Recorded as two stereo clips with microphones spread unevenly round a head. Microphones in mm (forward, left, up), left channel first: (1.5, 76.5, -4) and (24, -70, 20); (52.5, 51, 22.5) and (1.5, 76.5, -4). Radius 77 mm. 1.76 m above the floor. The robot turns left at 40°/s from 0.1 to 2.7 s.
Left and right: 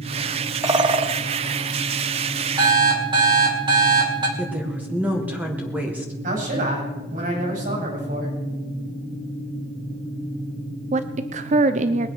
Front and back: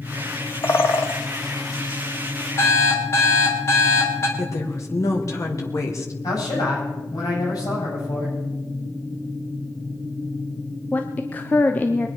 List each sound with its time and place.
0.6 s a bird: 25° right, 1.0 m; by 1.1 s 45° right, 1.0 m
2.6 s an alarm clock: 25° right, 3 m; by 4.3 s 30° right, 3 m
4.4 s a woman speaking: straight ahead, 1.9 m
6.2 s a man speaking: 55° right, 8 m
10.9 s a woman speaking: 65° right, 0.6 m